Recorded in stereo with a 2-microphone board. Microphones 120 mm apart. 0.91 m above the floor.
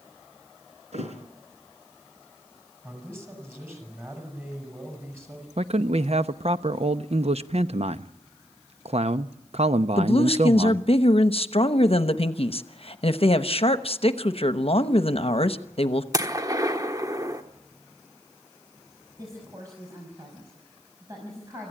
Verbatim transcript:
On this supposition, matter may well be subject. Why couldn't we have a proper old English pantomime? Clown, Columbine, the Blueskins are bigger and stronger than the Pinkies, and if they have sharp sticks which are longer than ours, they will... This, of course, was unpleasant, but Missus Carbine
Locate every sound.
0.9 s a thud: 65° right (ahead or behind), 3.5 m
2.8 s a man speaking: 20° right (ahead or behind), 6 m
5.6 s a man speaking: 60° right (ahead or behind), 0.8 m
10.0 s a woman speaking: 55° left (ahead or behind), 1.0 m
16.1 s a gunshot: 30° right (ahead or behind), 1.3 m
19.2 s a woman speaking: 30° right (ahead or behind), 5.5 m